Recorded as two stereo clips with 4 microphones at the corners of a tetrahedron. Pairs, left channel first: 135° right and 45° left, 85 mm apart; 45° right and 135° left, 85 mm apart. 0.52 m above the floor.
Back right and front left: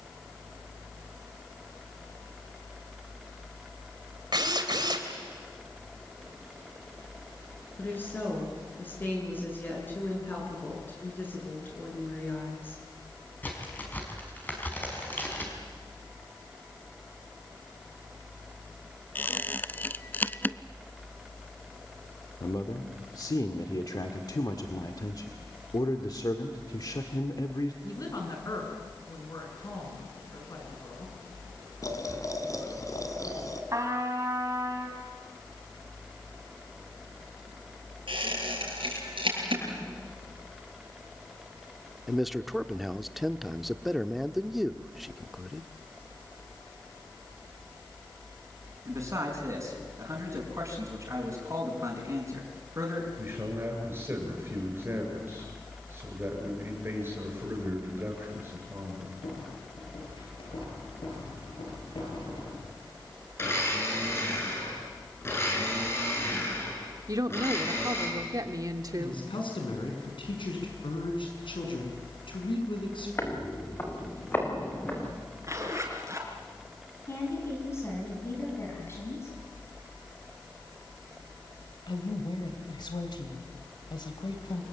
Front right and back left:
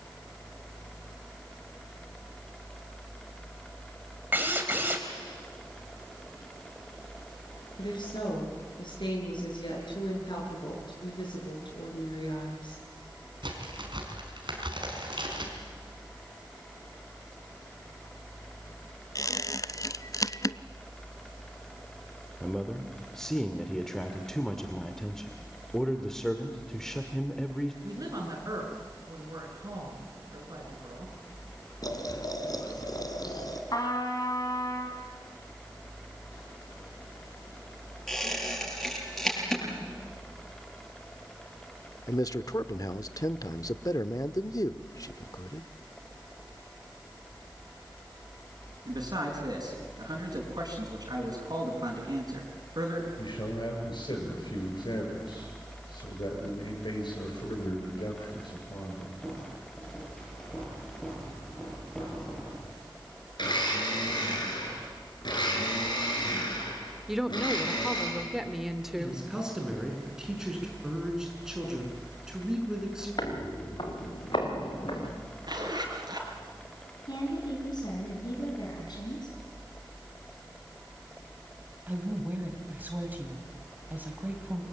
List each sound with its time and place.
4.3 s a drill: 70° left, 3 m
7.8 s a woman speaking: 70° right, 8.5 m
13.4 s a crack: 155° left, 5 m
19.1 s a squeak: 75° right, 0.6 m
22.4 s a man speaking: 130° right, 1.7 m
27.8 s a woman speaking: straight behind, 6.5 m
31.8 s boiling: 85° right, 2.5 m
33.7 s a trumpet: 5° right, 4 m
38.1 s a squeak: 40° left, 8 m
42.1 s a man speaking: 45° right, 0.9 m
48.9 s a man speaking: 100° left, 5 m
53.2 s a man speaking: 15° right, 8.5 m
59.2 s a rattle: 130° right, 9 m
63.4 s a blender: 75° right, 7.5 m
67.1 s a woman speaking: 50° left, 1.8 m
69.0 s a man speaking: 145° right, 6.5 m
73.2 s footsteps: 75° right, 5 m; by 75.1 s 65° right, 7 m
75.4 s a zipper: 100° left, 4.5 m
77.1 s a woman speaking: 75° right, 5.5 m
81.9 s a woman speaking: 155° right, 3 m